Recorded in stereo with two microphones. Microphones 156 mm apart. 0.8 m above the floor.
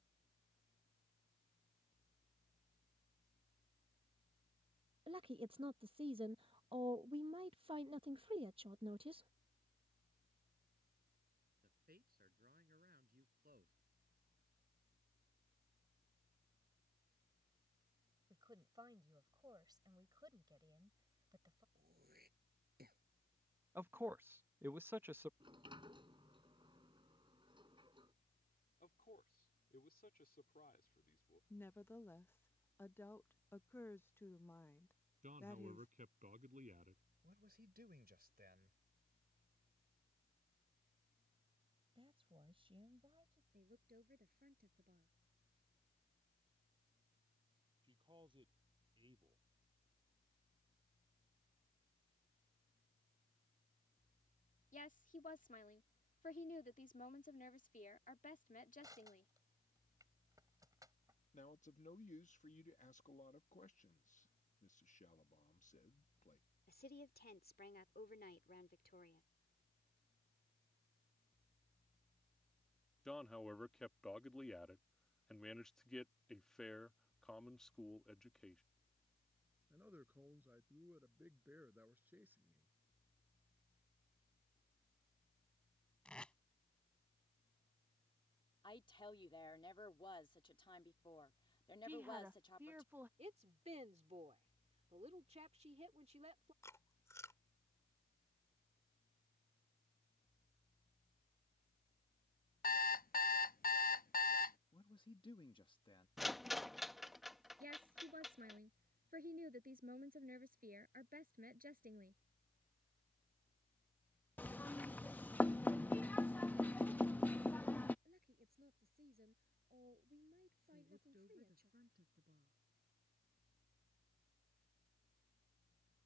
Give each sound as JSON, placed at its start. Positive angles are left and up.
{"t": 5.1, "sound": "a woman speaking", "side_deg": -35}
{"t": 11.6, "sound": "a man speaking", "side_deg": -70}
{"t": 18.3, "sound": "a woman speaking", "side_deg": -25}
{"t": 21.8, "sound": "throat clearing", "side_deg": -75}
{"t": 23.8, "sound": "a man speaking", "side_deg": -15}
{"t": 25.4, "sound": "a sliding door", "side_deg": -30}
{"t": 28.8, "sound": "a man speaking", "side_deg": 65}
{"t": 31.5, "sound": "a woman speaking", "side_deg": 15}
{"t": 35.2, "sound": "a man speaking", "side_deg": -55}
{"t": 37.2, "sound": "a man speaking", "side_deg": -80}
{"t": 42.0, "sound": "a woman speaking", "side_deg": -35}
{"t": 43.5, "sound": "a woman speaking", "side_deg": -70}
{"t": 47.8, "sound": "a man speaking", "side_deg": -30}
{"t": 54.7, "sound": "a woman speaking", "side_deg": 55}
{"t": 58.8, "sound": "crushing", "side_deg": -20}
{"t": 61.3, "sound": "a man speaking", "side_deg": 50}
{"t": 66.7, "sound": "a woman speaking", "side_deg": 75}
{"t": 73.0, "sound": "a man speaking", "side_deg": 5}
{"t": 79.7, "sound": "a man speaking", "side_deg": -10}
{"t": 86.0, "sound": "tape being pulled", "side_deg": 5}
{"t": 88.6, "sound": "a woman speaking", "side_deg": 30}
{"t": 91.8, "sound": "a woman speaking", "side_deg": -15}
{"t": 93.2, "sound": "a woman speaking", "side_deg": -45}
{"t": 96.6, "sound": "chewing", "side_deg": 20}
{"t": 102.6, "sound": "an alarm clock", "side_deg": 65}
{"t": 104.7, "sound": "a man speaking", "side_deg": 30}
{"t": 106.2, "sound": "a rattle", "side_deg": 0}
{"t": 107.6, "sound": "a woman speaking", "side_deg": -65}
{"t": 114.4, "sound": "knocking", "side_deg": 10}
{"t": 118.0, "sound": "a woman speaking", "side_deg": -70}
{"t": 120.7, "sound": "a woman speaking", "side_deg": -85}